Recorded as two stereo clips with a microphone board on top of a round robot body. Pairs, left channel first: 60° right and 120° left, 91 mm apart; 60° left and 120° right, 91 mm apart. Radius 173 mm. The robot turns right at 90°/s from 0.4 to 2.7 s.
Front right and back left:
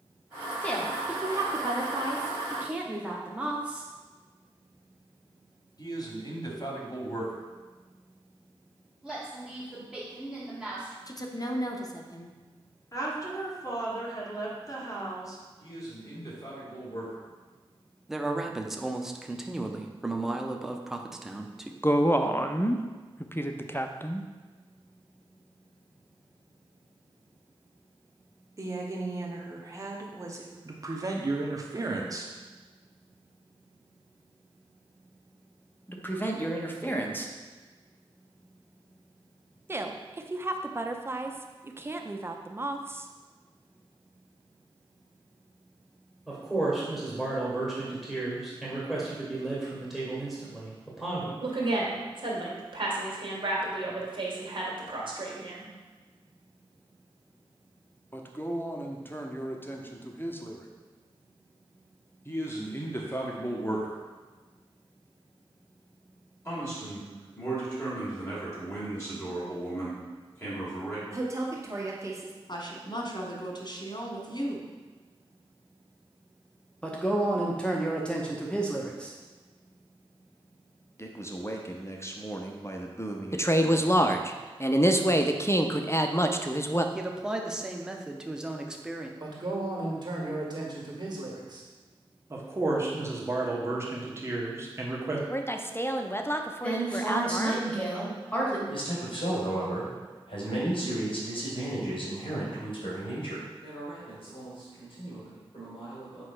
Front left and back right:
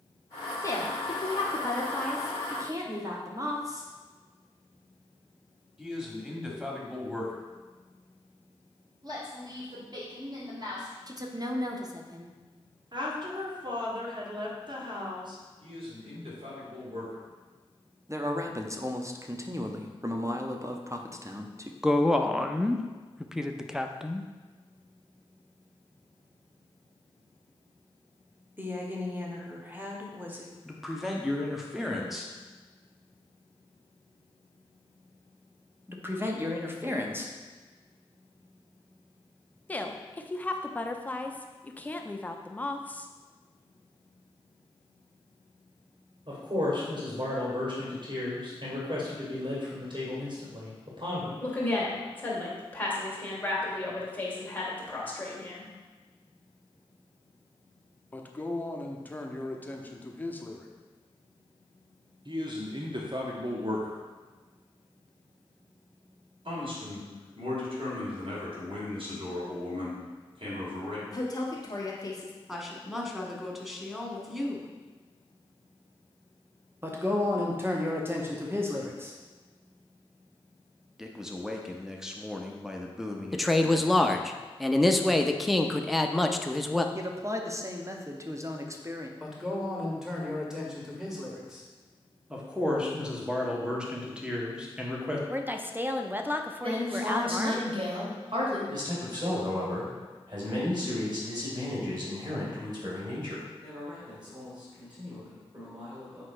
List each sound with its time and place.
0.5 s a woman speaking: straight ahead, 1.2 m; by 3.9 s 165° right, 1.2 m
5.8 s a man speaking: 40° right, 1.8 m
9.0 s a woman speaking: 150° right, 2.0 m
11.1 s a woman speaking: 90° right, 1.1 m
12.9 s a woman speaking: 100° right, 1.8 m
15.6 s a man speaking: 110° right, 3 m
18.1 s a man speaking: 155° right, 0.9 m
21.8 s a woman speaking: 45° right, 0.7 m
28.6 s a woman speaking: 170° left, 1.5 m
30.6 s a man speaking: 155° left, 1.1 m
35.9 s a man speaking: 95° right, 1.2 m
39.7 s a woman speaking: 110° left, 0.8 m
46.3 s a man speaking: 140° right, 2 m
51.4 s a woman speaking: 130° left, 2 m
58.1 s a man speaking: 5° right, 1.1 m
62.2 s a man speaking: 115° right, 1.0 m
66.5 s a man speaking: 115° right, 2.5 m
71.1 s a woman speaking: 85° left, 1.7 m
72.5 s a woman speaking: 35° right, 1.6 m
76.8 s a man speaking: 120° right, 1.2 m
81.0 s a man speaking: 40° right, 1.0 m
83.3 s a man speaking: 30° right, 0.8 m
87.0 s a man speaking: 160° right, 1.0 m
89.2 s a man speaking: 155° left, 2.0 m
92.3 s a man speaking: 165° left, 1.7 m
95.3 s a woman speaking: 80° right, 0.8 m
96.6 s a woman speaking: 135° right, 2.5 m
98.7 s a man speaking: 80° right, 3 m
103.6 s a man speaking: 75° right, 2.5 m